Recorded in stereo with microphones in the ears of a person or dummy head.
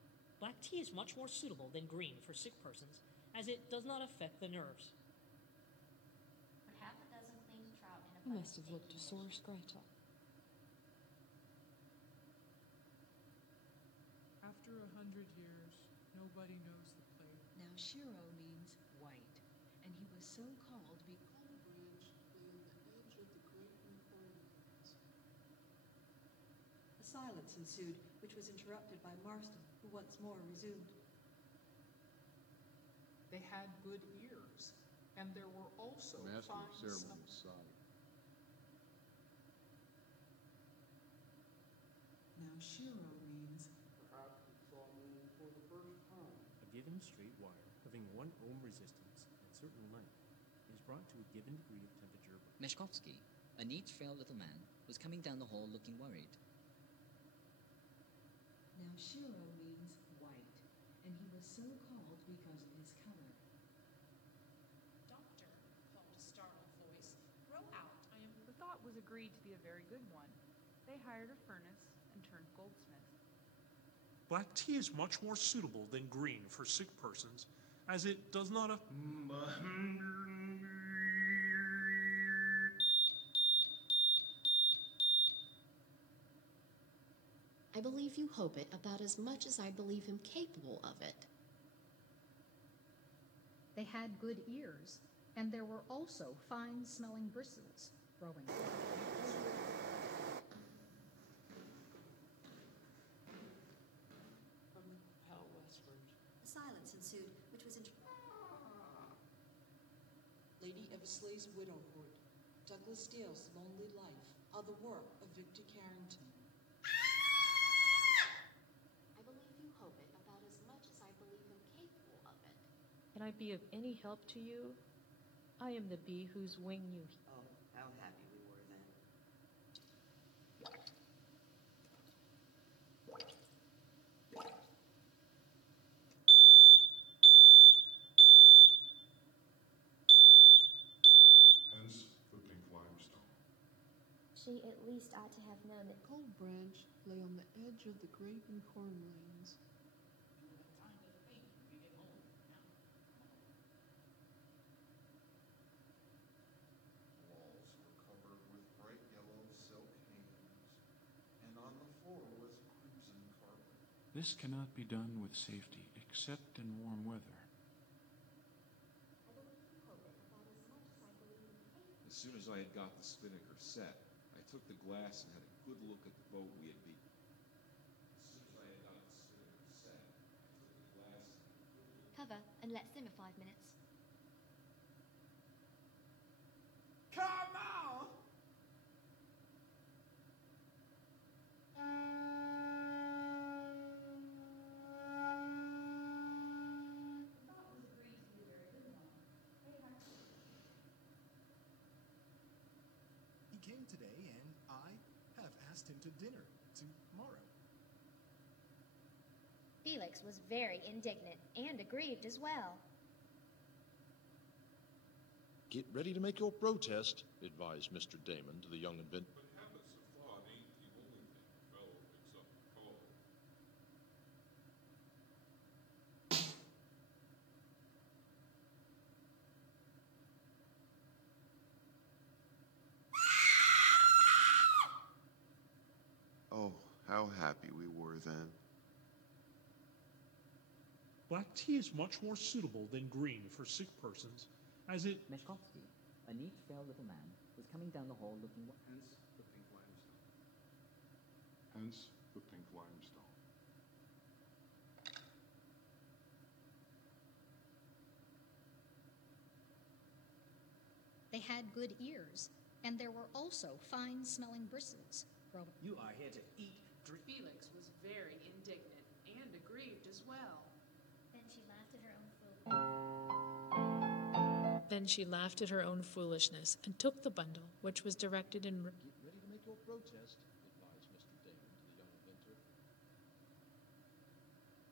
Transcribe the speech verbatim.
Black tea is much more suitable than green for sick persons, as it does not affect the nerves. For half a dozen cleaned trout in a You must have looked a sore scrater. After a hundred years, nobody knows the plate. Now Shiro means white, and he was so called because branch being the edge of the great Euphrates. A silence ensued, which was interrupted by Marston, who once more resumed. They had good ears, and there were also the master fine of ceremonies sighed. Now Shiro means perhaps it saw me for the first time. A given straight wire having one ohm resistance and certain length is brought to a given degree of temperature. Meshkovsky, a neat, frail little man, was coming down the hall looking worried. Now Shiro means white, and he was so called because of his color. Doctor, called a startled voice, row out, I am... The thought was agreed to be a very good one. They hired a furnace and turned goldsmith. Black tea is much more suitable than green for sick persons, as it does not... A- I believe you hope it about as much as I believe him capable of it. They had good ears, and there were also fine-smelling bristles growing. From hell westward. A silence ensued, which was inter- Lady Eversley's widowhood, Douglas Dale's lonely life, are the work of Victor Carrington. I believe you hope it about as much as I believe him capable of it. Can I be of any help to you? I am the bee whose wing you... Oh, how happy we were then. Hence the pink limestone. She at least ought to have known that Cold Branch lay on the edge of the grape and corn lanes. You will have time to think when you get home. Now, the walls were covered with bright yellow silk hangings, and on the floor was crimson carpet. This cannot be done with safety, except in warm weather. As soon as I had got the spinnaker set, I took the glass and had a good look at the boat we had beaten. As soon as I had got the spinnaker set, I took the glass and had a good look. Cover and let simmer five minutes. Come on! Came today, and I have asked him to dinner tomorrow. Felix was very indignant and aggrieved as well. Get ready to make your protest, advised Mister Damon to the young inventor. But habits of thought ain't the only thing a fellow picks up in code. Oh, how happy we were then. Black tea is much more suitable than green for sick persons, as it... Meshkovsky, a neat, frail little man, was coming down the hall looking... Hence the pink limestone. Hence the pink limestone. They had good ears, and there were also fine-smelling bristles. You are here to eat, drink. Felix was very indignant and aggrieved as well. Then she laughed at her own foolishness. Then she laughed at her own foolishness and took the bundle, which was directed in... Get ready to make your protest, advised Mister Damon to the young inventor.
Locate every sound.
0.4 s a man speaking: 45° left (ahead or behind), 1.0 m
6.7 s a woman speaking: centre (ahead or behind), 8 m
8.2 s a woman speaking: 35° left (ahead or behind), 0.9 m
14.4 s a woman speaking: 80° left, 1.6 m
17.6 s a woman speaking: centre (ahead or behind), 2 m
21.3 s a woman speaking: 85° right, 4.5 m
27.0 s a woman speaking: 5° left (ahead or behind), 3 m
33.3 s a woman speaking: 15° left (ahead or behind), 4 m
36.2 s a man speaking: 70° right (ahead or behind), 0.9 m
42.4 s a woman speaking: 80° left, 2.5 m
44.0 s a man speaking: 10° right (ahead or behind), 4 m
46.6 s a man speaking: 60° right (ahead or behind), 1.0 m
52.6 s a man speaking: 60° right (ahead or behind), 0.9 m
58.8 s a woman speaking: 55° left (ahead or behind), 3 m
65.1 s a woman speaking: 60° left (ahead or behind), 5.5 m
68.5 s a woman speaking: centre (ahead or behind), 1.3 m
74.3 s a man speaking: 65° right (ahead or behind), 0.8 m
78.9 s singing: centre (ahead or behind), 3.5 m
82.8 s an alarm: 35° left (ahead or behind), 3 m
87.7 s a woman speaking: 45° right (ahead or behind), 0.8 m
93.8 s a woman speaking: centre (ahead or behind), 1.0 m
98.5 s a bird: 50° right (ahead or behind), 1.0 m
100.5 s footsteps: 65° right (ahead or behind), 3.5 m; by 104.4 s 35° right (ahead or behind), 7 m
104.7 s a woman speaking: 40° left (ahead or behind), 4 m
106.4 s a woman speaking: 75° right (ahead or behind), 2.5 m
108.0 s a squeak: 65° left (ahead or behind), 1.4 m
110.6 s a woman speaking: 40° right (ahead or behind), 3.5 m
116.8 s a scream: 70° left (ahead or behind), 2.5 m
119.2 s a woman speaking: 10° left (ahead or behind), 3.5 m
123.2 s a woman speaking: centre (ahead or behind), 1.0 m
127.3 s a man speaking: 40° right (ahead or behind), 3 m
129.8 s a pop: 5° right (ahead or behind), 4.5 m
136.3 s a fire alarm: 30° right (ahead or behind), 1.5 m
141.7 s a man speaking: 50° left (ahead or behind), 7 m
144.4 s a woman speaking: 20° right (ahead or behind), 2 m
146.0 s a woman speaking: 35° right (ahead or behind), 0.8 m
150.3 s a man speaking: 50° left (ahead or behind), 9.5 m
157.2 s a man speaking: 10° right (ahead or behind), 6.5 m
164.1 s a man speaking: 15° left (ahead or behind), 1.0 m
169.2 s a woman speaking: 5° left (ahead or behind), 5 m
172.0 s a man speaking: 60° left (ahead or behind), 1.4 m
178.1 s a man speaking: 50° right (ahead or behind), 8 m
182.1 s a woman speaking: 5° right (ahead or behind), 1.2 m
187.1 s a shout: 5° right (ahead or behind), 4 m
191.8 s a flute: 70° left (ahead or behind), 2.5 m
197.3 s a woman speaking: 25° right (ahead or behind), 8 m
200.0 s an explosion: 80° left, 8.5 m
203.5 s a man speaking: 75° right (ahead or behind), 1.0 m
209.8 s a woman speaking: 10° left (ahead or behind), 1.5 m
215.7 s a man speaking: 35° left (ahead or behind), 0.6 m
219.3 s a man speaking: 70° right (ahead or behind), 5 m
226.3 s a snare drum: 45° right (ahead or behind), 2 m
233.1 s a scream: 35° right (ahead or behind), 2.5 m
236.5 s a man speaking: 80° right, 0.7 m
241.3 s a man speaking: 60° right (ahead or behind), 0.7 m
245.3 s a man speaking: 5° right (ahead or behind), 1.2 m
248.8 s a man speaking: 70° left (ahead or behind), 2 m
251.7 s a man speaking: 10° right (ahead or behind), 1.2 m
255.0 s cutlery clinking: 65° right (ahead or behind), 3.5 m
261.3 s a woman speaking: 30° left (ahead or behind), 0.9 m
265.8 s a man speaking: 65° right (ahead or behind), 1.4 m
267.3 s a woman speaking: 85° right, 2.5 m
271.3 s a woman speaking: 55° left (ahead or behind), 3 m
272.7 s a piano: 35° right (ahead or behind), 1.0 m
274.9 s a woman speaking: 30° left (ahead or behind), 0.5 m
279.0 s a man speaking: 25° left (ahead or behind), 1.5 m